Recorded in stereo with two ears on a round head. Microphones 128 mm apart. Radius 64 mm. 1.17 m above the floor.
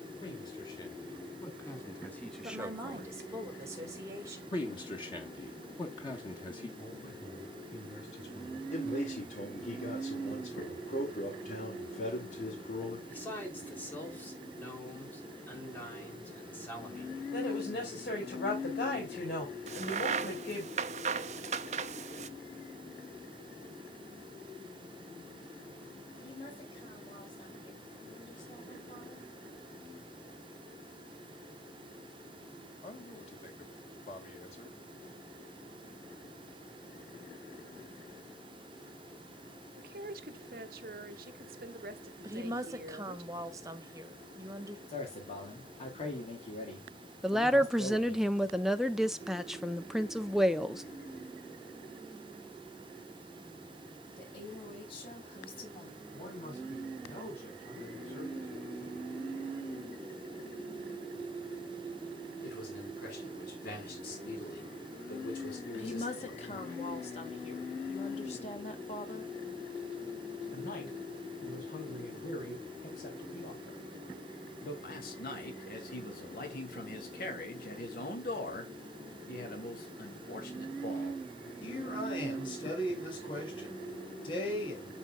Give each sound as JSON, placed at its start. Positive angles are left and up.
{"t": 0.2, "sound": "a man speaking", "side_deg": 35, "distance_m": 4.5}
{"t": 2.4, "sound": "a woman speaking", "side_deg": -20, "distance_m": 3.0}
{"t": 4.5, "sound": "a man speaking", "side_deg": 30, "distance_m": 1.2}
{"t": 6.8, "sound": "a man speaking", "side_deg": 45, "distance_m": 5.5}
{"t": 8.7, "sound": "a man speaking", "side_deg": 60, "distance_m": 2.5}
{"t": 13.1, "sound": "a man speaking", "side_deg": 15, "distance_m": 3.0}
{"t": 17.3, "sound": "a woman speaking", "side_deg": 80, "distance_m": 4.5}
{"t": 19.7, "sound": "a crack", "side_deg": -50, "distance_m": 0.6}
{"t": 26.2, "sound": "a woman speaking", "side_deg": 35, "distance_m": 6.0}
{"t": 32.8, "sound": "a man speaking", "side_deg": 45, "distance_m": 1.8}
{"t": 39.8, "sound": "a woman speaking", "side_deg": -70, "distance_m": 1.0}
{"t": 42.2, "sound": "a woman speaking", "side_deg": -20, "distance_m": 0.9}
{"t": 44.9, "sound": "a man speaking", "side_deg": 45, "distance_m": 2.0}
{"t": 47.2, "sound": "a woman speaking", "side_deg": -5, "distance_m": 0.6}
{"t": 54.1, "sound": "a woman speaking", "side_deg": 35, "distance_m": 6.5}
{"t": 56.1, "sound": "a man speaking", "side_deg": 45, "distance_m": 5.0}
{"t": 62.4, "sound": "a man speaking", "side_deg": 85, "distance_m": 3.5}
{"t": 65.7, "sound": "a woman speaking", "side_deg": 45, "distance_m": 1.5}
{"t": 70.5, "sound": "a man speaking", "side_deg": 75, "distance_m": 2.5}
{"t": 74.8, "sound": "a man speaking", "side_deg": 70, "distance_m": 2.0}
{"t": 81.6, "sound": "a man speaking", "side_deg": 35, "distance_m": 6.0}